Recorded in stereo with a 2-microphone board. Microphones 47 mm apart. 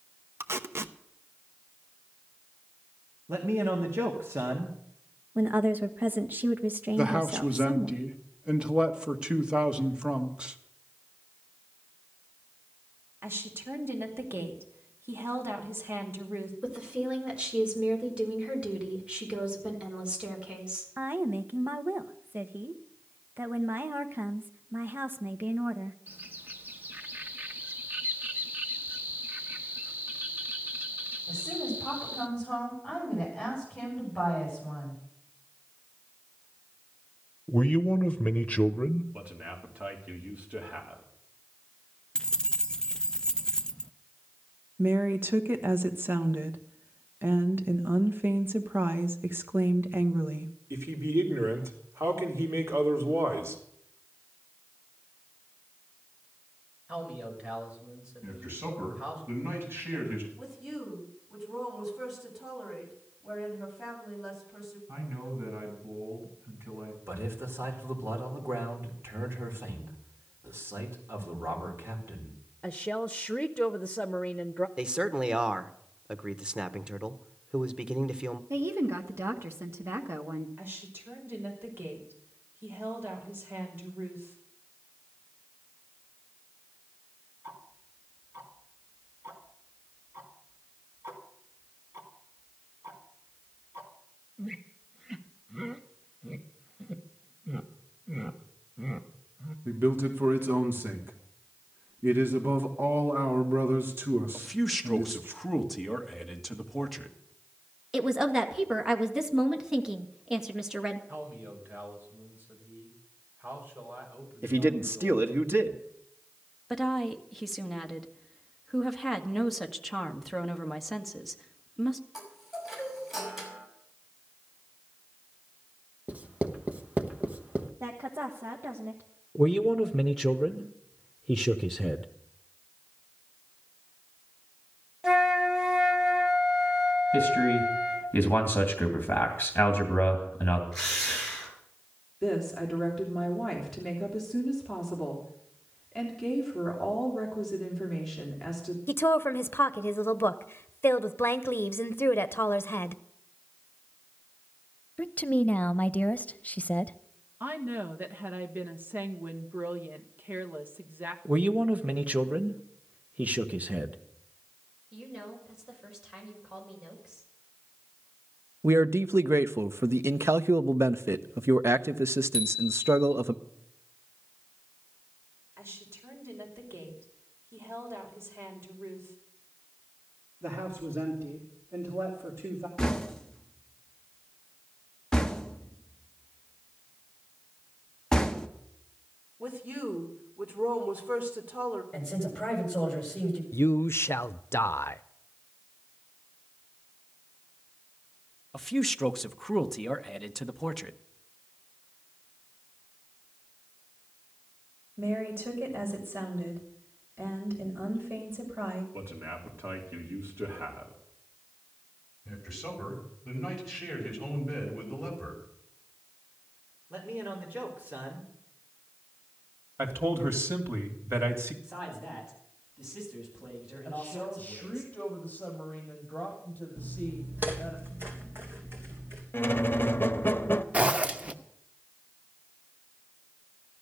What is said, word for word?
Let me in on the joke, son. When others were present, she would restrain the herself. The house was somewhat. Empty, and to let for two thousand francs. As she turned in at the gate, he held out his hand to Ruth. With the feeling that she is merely doing her duty, she goes up an endless staircase. I am making my will, said he, that when my hour comes, my house may be in order. As soon as Papa comes home, I'm going to ask him to buy us one. Were you one of many children? What an appetite you used to have. Mary took it as it sounded, and in unfeigned surprise exclaimed angrily, If he be ignorant, how can he make others wise? Help me, O talisman, said After supper, the knight shared his... With you, which Rome was first to tolerate, wherein her family less persecuted. I know that I bowled until I... But if the sight of the blood on the ground turned her faint, the sight of the robber captain... A shell shrieked over the submarine and dropped... They certainly are, agreed the snapping turtle, who was beginning to feel... They even got the doctor some tobacco one. As she turned in at the gate, he held out his hand to Ruth. We built it for its own sake. It is above all our brothers to us. A few strokes of cruelty are added to the portrait. It was of that paper I was this moment thinking, answered Mister Red. Tell me, O talisman, said he. How shall I open... If he didn't steal it, who did? But I, he soon added, who have had no such charm thrown over my senses, must... That cuts us out, doesn't it? Were you one of many children? He shook his head. History is one such group of facts, algebra another. This I directed my wife to make up as soon as possible, and gave her all requisite information as to... He tore from his pocket his little book, filled with blank leaves, and threw it at Toller's head. Read to me now, my dearest, she said. I know that had I been a sanguine, brilliant, careless, exact... Were you one of many children? He shook his head. You know, that's the first time you've called me Noakes. We are deeply grateful for the incalculable benefit of your active assistance in the struggle of a... As she turned in at the gate, he held out his hand to Ruth. The house was empty, and to let for two thousand... With you, which Rome was first to tolerate. And since a private soldier seems to... You shall die. A few strokes of cruelty are added to the portrait. Mary took it as it sounded, and in unfeigned surprise... What an appetite you used to have. After supper, the knight shared his own bed with the leper. Let me in on the joke, son. I've told her simply that I'd see... Besides that, the sisters plagued her in all sorts of ways. Shrieked over the submarine and dropped into the sea. Uh...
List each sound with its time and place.
0.4 s tape being pulled: 65° right (ahead or behind), 0.9 m
3.3 s a man speaking: 70° right (ahead or behind), 1.9 m
5.3 s a woman speaking: 45° right (ahead or behind), 1.4 m
7.0 s a man speaking: 20° right (ahead or behind), 1.8 m
13.2 s a woman speaking: 60° right (ahead or behind), 2.5 m
16.6 s a woman speaking: 25° right (ahead or behind), 4.5 m
21.0 s a woman speaking: 50° right (ahead or behind), 1.2 m
26.1 s a bird: 45° right (ahead or behind), 1.3 m
31.3 s a woman speaking: 10° left (ahead or behind), 9 m
37.5 s a man speaking: 30° left (ahead or behind), 0.6 m
39.1 s a man speaking: 30° right (ahead or behind), 3.5 m
42.1 s keys jangling: 15° left (ahead or behind), 0.7 m
44.8 s a woman speaking: 55° right (ahead or behind), 1.3 m
50.7 s a man speaking: 80° right, 3 m
56.9 s a man speaking: 20° right (ahead or behind), 5.5 m
58.2 s a man speaking: 50° right (ahead or behind), 8 m
60.4 s a woman speaking: 5° right (ahead or behind), 7 m
64.9 s a man speaking: 70° right (ahead or behind), 7 m
67.1 s a man speaking: 60° right (ahead or behind), 4.5 m
72.6 s a woman speaking: 15° left (ahead or behind), 0.7 m
74.8 s a man speaking: 20° right (ahead or behind), 1.0 m
78.5 s a woman speaking: 85° right, 1.5 m
80.6 s a woman speaking: 50° right (ahead or behind), 5.5 m
87.4 s ticking: 90° right, 3.5 m
94.4 s a squeak: 10° right (ahead or behind), 1.2 m
99.7 s a man speaking: 55° right (ahead or behind), 1.6 m
104.3 s a man speaking: centre (ahead or behind), 1.8 m
107.9 s a woman speaking: 15° right (ahead or behind), 2 m
111.1 s a man speaking: 45° right (ahead or behind), 5.5 m
114.4 s a man speaking: 55° right (ahead or behind), 1.5 m
116.7 s a woman speaking: centre (ahead or behind), 1.6 m
122.1 s a chime: 5° right (ahead or behind), 5.5 m
126.1 s writing: 35° right (ahead or behind), 1.0 m
127.8 s a woman speaking: 70° right (ahead or behind), 1.4 m
129.3 s a man speaking: centre (ahead or behind), 0.8 m
135.0 s a flute: 15° right (ahead or behind), 1.1 m
137.1 s a man speaking: 35° left (ahead or behind), 2.5 m
140.7 s a drill: 10° left (ahead or behind), 8 m
142.2 s a woman speaking: 10° left (ahead or behind), 3 m
148.9 s a woman speaking: 60° left (ahead or behind), 0.8 m
155.0 s a woman speaking: 35° left (ahead or behind), 0.7 m
157.4 s a woman speaking: 45° right (ahead or behind), 1.5 m
161.2 s a man speaking: 35° right (ahead or behind), 1.2 m
164.9 s a woman speaking: 15° right (ahead or behind), 6 m
168.6 s a man speaking: 75° right (ahead or behind), 0.6 m
172.3 s a bicycle bell: 10° left (ahead or behind), 6.5 m
175.6 s a woman speaking: 65° right (ahead or behind), 4.5 m
180.4 s a man speaking: 75° right (ahead or behind), 3 m
182.8 s knocking: 15° left (ahead or behind), 1.0 m
189.4 s a woman speaking: 35° right (ahead or behind), 3.5 m
191.9 s a man speaking: 15° left (ahead or behind), 7.5 m
193.5 s a man speaking: 70° left (ahead or behind), 0.6 m
198.5 s a man speaking: 5° left (ahead or behind), 0.9 m
205.0 s a woman speaking: 60° right (ahead or behind), 5.5 m
208.9 s a man speaking: 70° right (ahead or behind), 3 m
212.2 s a man speaking: 5° left (ahead or behind), 8.5 m
216.9 s a man speaking: 40° right (ahead or behind), 4.5 m
219.8 s a man speaking: 80° right, 2.5 m
221.6 s a man speaking: 15° right (ahead or behind), 9 m
223.8 s a woman speaking: 35° left (ahead or behind), 8 m
226.8 s footsteps: 35° right (ahead or behind), 2 m; by 229.2 s 65° right (ahead or behind), 4.5 m
229.3 s a squeak: 50° left (ahead or behind), 0.9 m
230.7 s a zipper: 30° right (ahead or behind), 1.0 m